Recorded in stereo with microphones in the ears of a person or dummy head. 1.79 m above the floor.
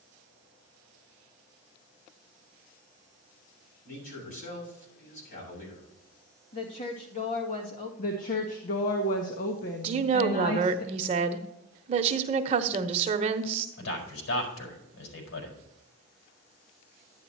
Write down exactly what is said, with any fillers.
Nature herself is cavalier. The church door was open. The church door was open. Do you know, Robert, I... he said, that she's been accustomed to servants? A doctor's doctor, as they put it.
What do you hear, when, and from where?
3.9 s a man speaking: 45° left (ahead or behind), 6 m
6.5 s a woman speaking: 45° left (ahead or behind), 2 m
8.0 s a woman speaking: 45° left (ahead or behind), 1.0 m
9.8 s a woman speaking: 35° right (ahead or behind), 0.9 m
13.8 s a man speaking: 80° left, 4.5 m